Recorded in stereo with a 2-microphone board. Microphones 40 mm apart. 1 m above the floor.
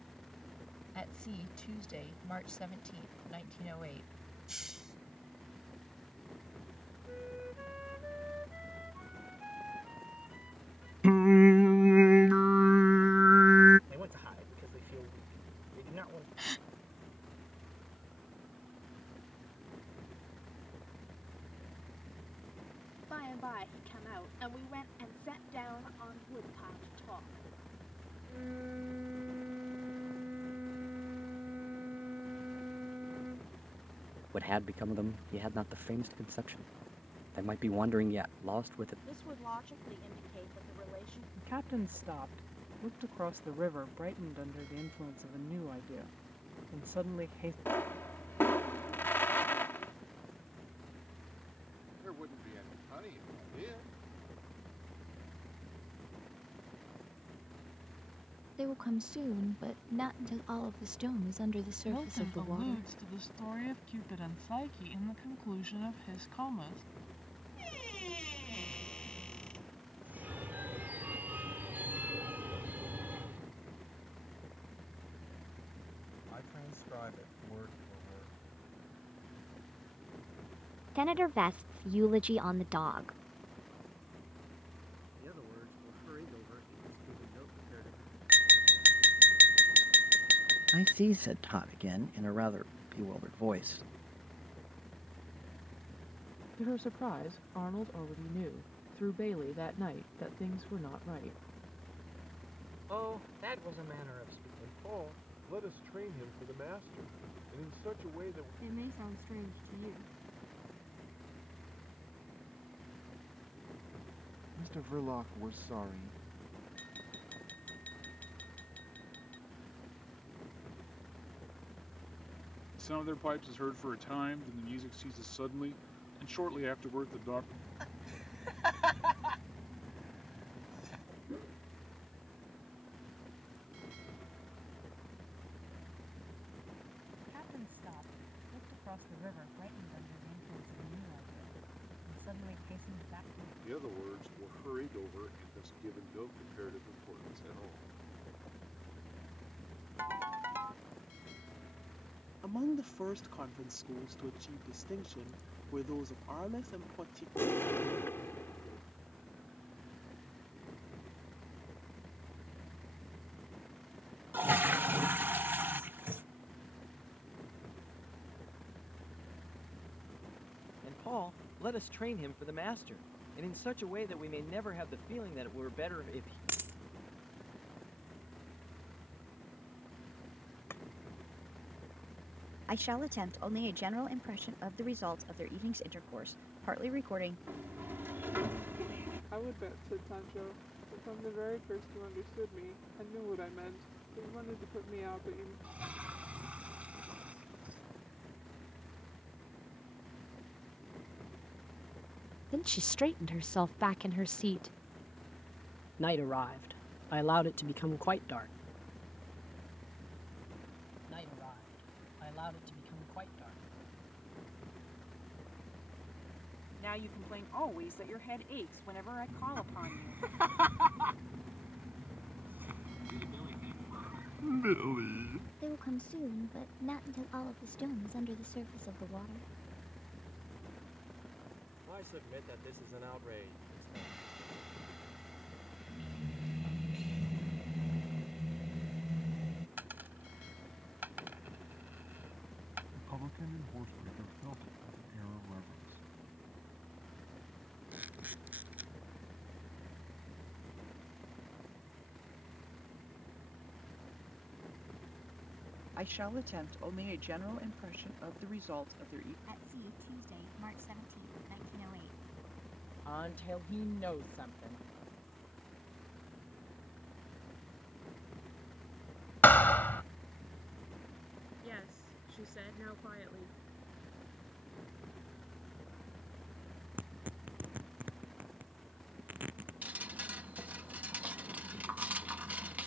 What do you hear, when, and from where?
0.9 s a woman speaking: 20° left (ahead or behind)
4.5 s a hiss: 15° right (ahead or behind)
7.1 s a flute: 30° right (ahead or behind)
11.0 s singing: 25° right (ahead or behind)
13.9 s a man speaking: 55° right (ahead or behind)
16.4 s a gasp: 5° left (ahead or behind)
23.1 s a woman speaking: 35° left (ahead or behind)
28.3 s a flute: 40° right (ahead or behind)
34.3 s a man speaking: 55° right (ahead or behind)
39.1 s a woman speaking: 25° left (ahead or behind)
41.4 s a woman speaking: 55° right (ahead or behind)
47.6 s a pop: 70° left (ahead or behind)
52.0 s a man speaking: 35° right (ahead or behind)
58.6 s a woman speaking: 20° right (ahead or behind)
61.9 s a woman speaking: 30° left (ahead or behind)
67.6 s a squeak: 25° left (ahead or behind)
70.0 s a phone ringing: 50° right (ahead or behind)
76.3 s a man speaking: 85° left
81.0 s a woman speaking: 35° right (ahead or behind)
85.2 s a man speaking: 75° right (ahead or behind)
88.3 s tapping: 55° right (ahead or behind)
90.7 s a man speaking: 45° right (ahead or behind)
96.6 s a woman speaking: 45° left (ahead or behind)
102.9 s a man speaking: 55° right (ahead or behind)
104.6 s a man speaking: 45° right (ahead or behind)
108.6 s a woman speaking: 65° right (ahead or behind)
114.6 s a man speaking: 45° right (ahead or behind)
116.8 s tapping: 40° left (ahead or behind)
122.8 s a man speaking: 15° left (ahead or behind)
127.5 s laughter: 10° right (ahead or behind)
131.3 s a whoosh: 45° right (ahead or behind)
137.2 s a woman speaking: 50° right (ahead or behind)
143.6 s a man speaking: 15° right (ahead or behind)
150.0 s a ringtone: 70° right (ahead or behind)
152.4 s a woman speaking: 10° right (ahead or behind)
157.3 s an explosion: 80° left
164.3 s a toilet flushing: 55° right (ahead or behind)
170.8 s a man speaking: 50° left (ahead or behind)
176.5 s a dropped coin: 70° right (ahead or behind)
180.7 s chopping: 85° left
182.7 s a woman speaking: 75° right (ahead or behind)
187.5 s a sliding door: 65° right (ahead or behind)
189.3 s a woman speaking: 5° right (ahead or behind)
195.6 s a toilet flushing: 35° right (ahead or behind)
202.5 s a woman speaking: 25° left (ahead or behind)
206.0 s a man speaking: 65° left (ahead or behind)
211.1 s a man speaking: 30° left (ahead or behind)
216.8 s a woman speaking: 65° left (ahead or behind)
219.3 s laughter: 55° right (ahead or behind)
225.6 s a woman speaking: 35° left (ahead or behind)
231.9 s a man speaking: 85° right
233.9 s singing: 10° right (ahead or behind)
239.8 s a dropped coin: 55° right (ahead or behind)
242.9 s a man speaking: 60° right (ahead or behind)
247.9 s a camera shutter: 45° right (ahead or behind)
256.0 s a woman speaking: 65° right (ahead or behind)
259.5 s a woman speaking: 65° right (ahead or behind)
263.1 s a woman speaking: 45° left (ahead or behind)
269.4 s a thud: 60° left (ahead or behind)
271.6 s a woman speaking: 15° right (ahead or behind)
277.0 s tearing paper: 50° right (ahead or behind)
279.8 s dripping: 45° right (ahead or behind)